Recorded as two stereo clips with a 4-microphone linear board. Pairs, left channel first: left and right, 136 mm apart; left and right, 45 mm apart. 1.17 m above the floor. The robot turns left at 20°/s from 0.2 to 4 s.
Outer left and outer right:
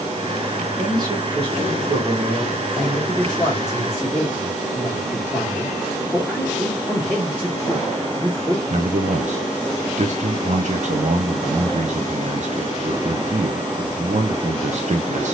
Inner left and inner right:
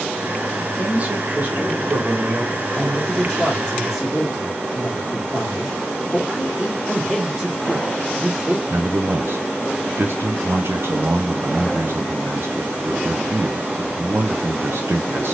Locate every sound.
0.8 s a man speaking: 30° right, 1.6 m; by 2.6 s 65° right, 1.6 m
2.7 s a man speaking: 15° left (ahead or behind), 1.5 m; by 8.6 s 10° right (ahead or behind), 1.5 m
8.7 s a man speaking: 60° right (ahead or behind), 0.5 m